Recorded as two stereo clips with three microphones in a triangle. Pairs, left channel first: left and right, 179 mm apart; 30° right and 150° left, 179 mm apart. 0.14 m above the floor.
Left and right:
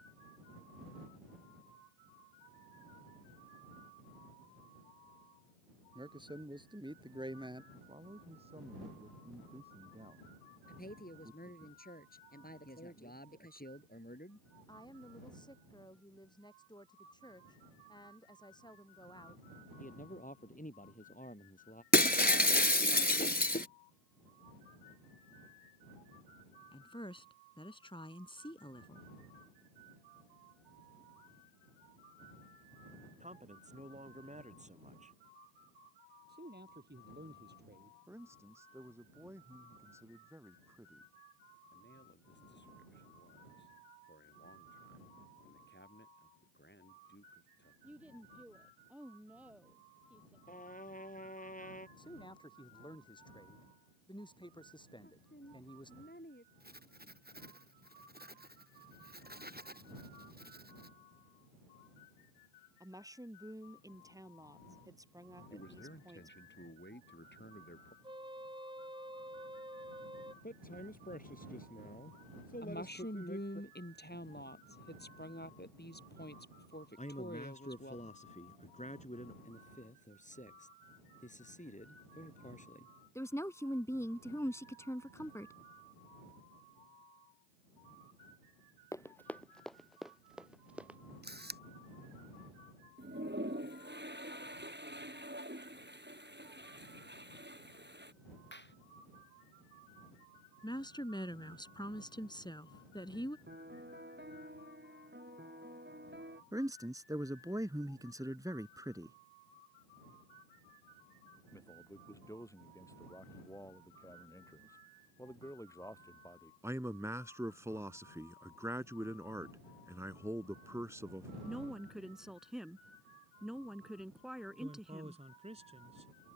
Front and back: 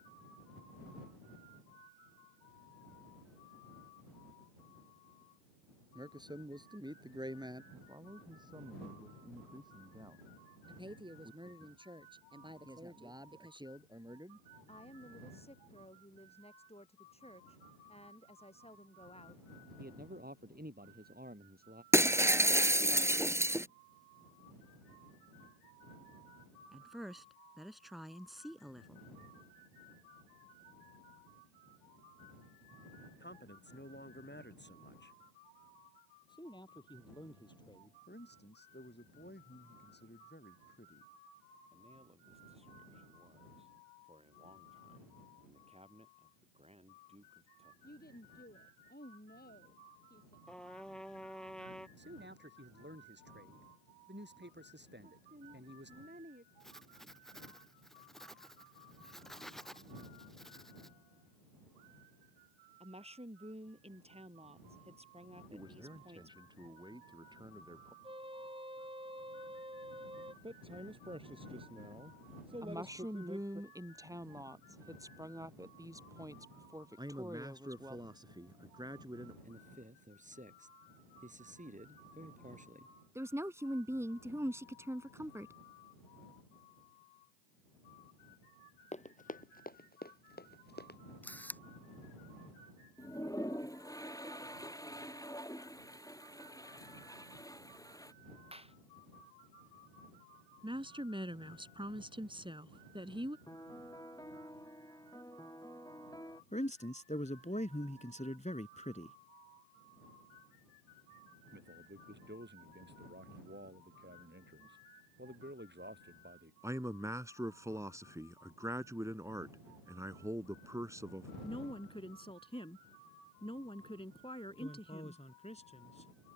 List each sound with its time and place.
6.0 s a man speaking: 150° right
7.7 s a man speaking: 145° right
10.7 s a woman speaking: 95° left
12.7 s a man speaking: 85° left
14.7 s a woman speaking: 25° left
19.8 s a man speaking: 125° left
21.9 s breaking glass: 80° left
26.7 s a woman speaking: 60° left
33.2 s a man speaking: 40° right
36.3 s a man speaking: 95° right
38.1 s a man speaking: 15° right
41.7 s a man speaking: 95° left
47.8 s a woman speaking: 5° right
50.5 s a trumpet: 55° left
52.0 s a man speaking: 155° left
55.0 s a woman speaking: 115° left
56.6 s writing: 120° right
62.8 s a woman speaking: 160° right
65.5 s a man speaking: 85° left
68.0 s a flute: 150° right
70.4 s a man speaking: 100° left
72.6 s a woman speaking: 80° left
77.0 s a man speaking: 95° left
79.4 s a man speaking: 120° left
83.2 s a woman speaking: 120° left
88.9 s running footsteps: 15° left; by 91.0 s 5° right
91.2 s a camera shutter: 110° right
93.0 s a toilet flushing: 100° right
98.5 s a clap: 95° left
100.6 s a woman speaking: 125° left
103.5 s a piano: 100° right
106.5 s a man speaking: 30° right
111.5 s a man speaking: 165° left
116.6 s a man speaking: 150° right
121.4 s a woman speaking: 5° right
124.6 s a man speaking: 60° right